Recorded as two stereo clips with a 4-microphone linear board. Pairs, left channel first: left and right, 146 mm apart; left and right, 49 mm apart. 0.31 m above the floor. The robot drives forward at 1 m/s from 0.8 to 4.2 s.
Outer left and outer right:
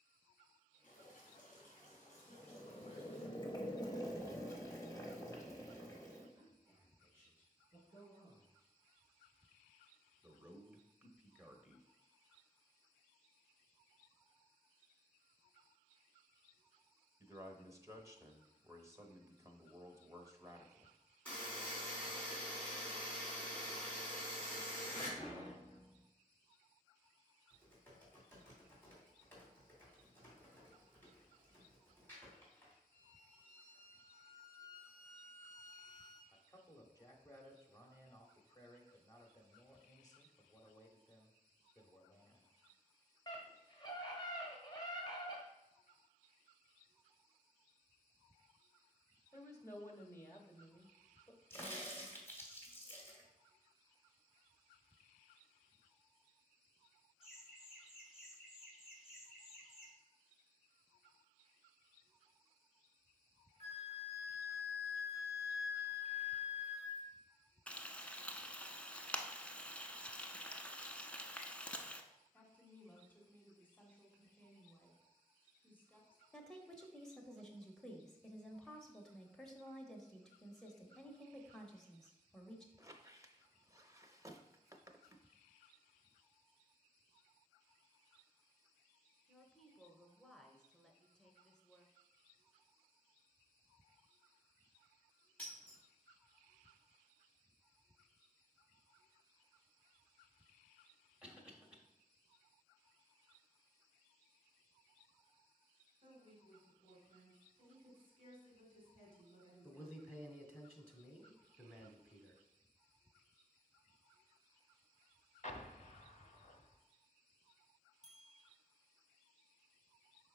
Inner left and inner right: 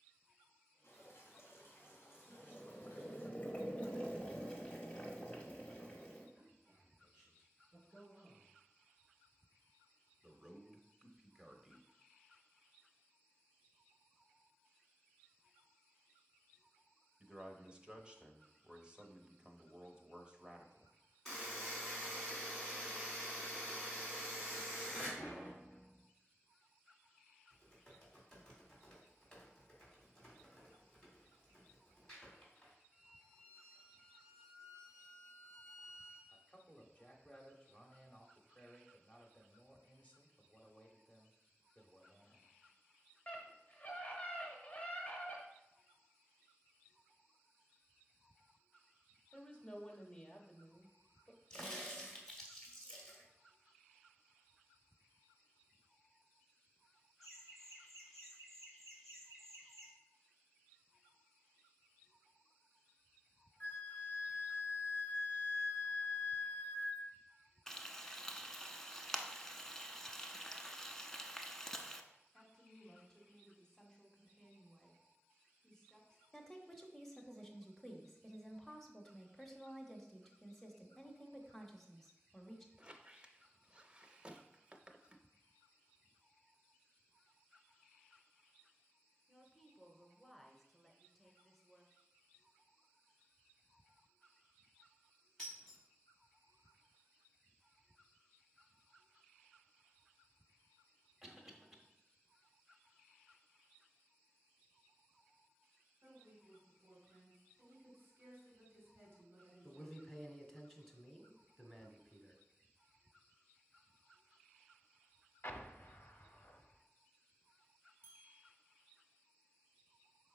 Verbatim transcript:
What's going on? The road to Picardy. Either I've misjudged him, or he's suddenly become the world's worst radical. A couple of jackrabbits run in off the prairie could not have been more innocent of what awaited them than were they now. There was no one in the avenue. Now take which of these suppositions you please. It is impossible to make personal identity to consist in anything but consciousness, or reach... Your people were wise to let you take this work. But will he pay any attention to me? Demanded Peter.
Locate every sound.
0.8 s dripping: 65° left (ahead or behind), 2.5 m; by 3.3 s 40° left (ahead or behind), 3.5 m
2.3 s boiling: 25° left (ahead or behind), 1.3 m; by 6.2 s 20° left (ahead or behind), 1.4 m
6.3 s a man speaking: 20° right (ahead or behind), 3 m
10.2 s a man speaking: 5° right (ahead or behind), 0.9 m
17.2 s a man speaking: 20° right (ahead or behind), 0.9 m
21.2 s a buzzer: 10° left (ahead or behind), 3.5 m
25.2 s dishes clattering: 30° left (ahead or behind), 3 m
27.5 s typing on a keyboard: 15° left (ahead or behind), 2.5 m
32.9 s a violin: 20° left (ahead or behind), 2 m
36.3 s a man speaking: 25° left (ahead or behind), 1.1 m
43.3 s a scream: 30° left (ahead or behind), 1.2 m
49.3 s a woman speaking: 20° left (ahead or behind), 1.4 m
51.5 s a crack: 15° left (ahead or behind), 1.6 m
57.2 s laughter: 5° right (ahead or behind), 3 m
63.6 s a flute: 45° left (ahead or behind), 0.5 m
67.7 s frying: 10° left (ahead or behind), 0.6 m
72.3 s a woman speaking: 10° left (ahead or behind), 1.6 m
76.3 s a woman speaking: 5° left (ahead or behind), 0.9 m
82.8 s a squeak: 20° right (ahead or behind), 0.6 m
89.3 s a woman speaking: 5° left (ahead or behind), 1.1 m
95.4 s breaking glass: 10° left (ahead or behind), 3 m
101.2 s a cough: 5° right (ahead or behind), 1.2 m
106.0 s a woman speaking: 40° right (ahead or behind), 3 m
109.6 s a man speaking: 10° left (ahead or behind), 0.9 m
115.4 s an explosion: 50° left (ahead or behind), 0.7 m
118.0 s a bell: 50° right (ahead or behind), 1.8 m